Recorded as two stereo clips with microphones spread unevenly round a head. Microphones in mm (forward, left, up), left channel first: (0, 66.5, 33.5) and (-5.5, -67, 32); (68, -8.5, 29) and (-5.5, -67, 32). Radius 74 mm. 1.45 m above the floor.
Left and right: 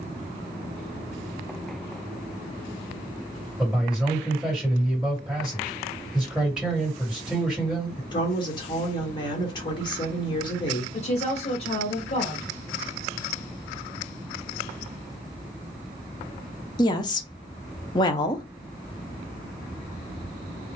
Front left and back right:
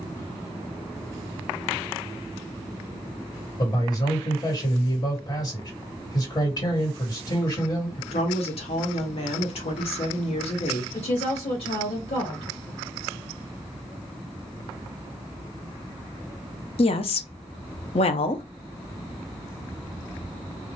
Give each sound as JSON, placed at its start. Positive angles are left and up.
{"t": 3.6, "sound": "a man speaking", "azimuth_deg": -5, "distance_m": 1.9}
{"t": 8.1, "sound": "a woman speaking", "azimuth_deg": 30, "distance_m": 1.3}
{"t": 10.9, "sound": "a woman speaking", "azimuth_deg": 45, "distance_m": 1.4}
{"t": 16.8, "sound": "a woman speaking", "azimuth_deg": 30, "distance_m": 0.5}